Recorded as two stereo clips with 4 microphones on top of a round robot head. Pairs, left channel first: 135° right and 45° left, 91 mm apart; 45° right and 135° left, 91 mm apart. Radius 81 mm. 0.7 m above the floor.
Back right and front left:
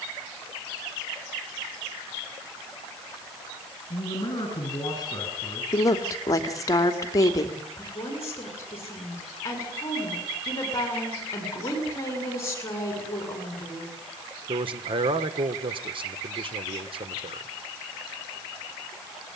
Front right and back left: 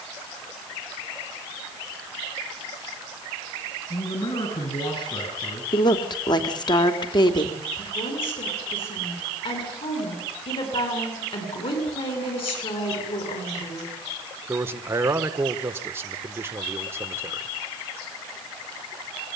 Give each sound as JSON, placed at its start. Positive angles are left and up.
{"t": 3.9, "sound": "a man speaking", "azimuth_deg": -85, "distance_m": 9.0}
{"t": 5.7, "sound": "a woman speaking", "azimuth_deg": -85, "distance_m": 2.5}
{"t": 7.8, "sound": "a woman speaking", "azimuth_deg": -75, "distance_m": 9.5}
{"t": 14.5, "sound": "a man speaking", "azimuth_deg": 70, "distance_m": 2.0}